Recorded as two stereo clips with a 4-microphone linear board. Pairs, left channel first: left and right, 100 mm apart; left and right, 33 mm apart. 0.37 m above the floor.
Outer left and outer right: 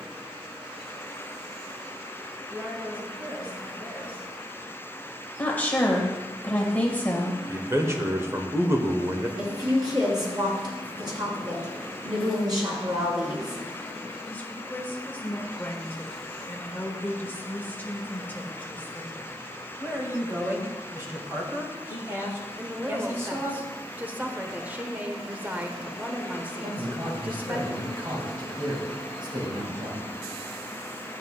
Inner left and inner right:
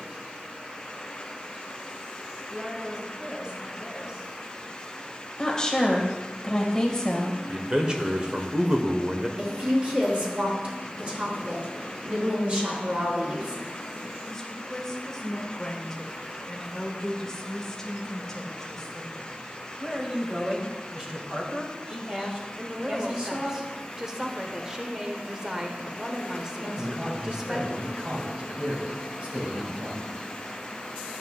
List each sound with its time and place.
2.5 s a woman speaking: 25° right (ahead or behind), 4 m
5.4 s a woman speaking: 15° left (ahead or behind), 1.8 m
7.5 s a man speaking: 25° right (ahead or behind), 0.8 m
9.4 s a woman speaking: 40° right (ahead or behind), 3 m
14.3 s a woman speaking: 15° left (ahead or behind), 1.0 m
19.8 s a man speaking: 25° right (ahead or behind), 2 m
22.6 s a woman speaking: 15° right (ahead or behind), 0.8 m
26.6 s a man speaking: 45° right (ahead or behind), 2.5 m